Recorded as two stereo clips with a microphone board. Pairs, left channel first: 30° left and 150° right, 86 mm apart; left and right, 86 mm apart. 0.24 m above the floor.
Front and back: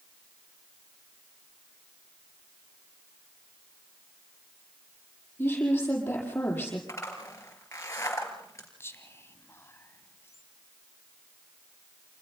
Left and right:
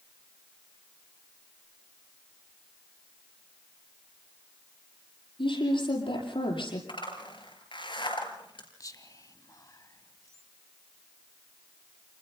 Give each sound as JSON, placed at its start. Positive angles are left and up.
{"t": 5.4, "sound": "a woman speaking", "azimuth_deg": 100, "distance_m": 9.0}
{"t": 6.9, "sound": "a zipper", "azimuth_deg": 85, "distance_m": 4.5}
{"t": 8.8, "sound": "whispering", "azimuth_deg": 75, "distance_m": 1.4}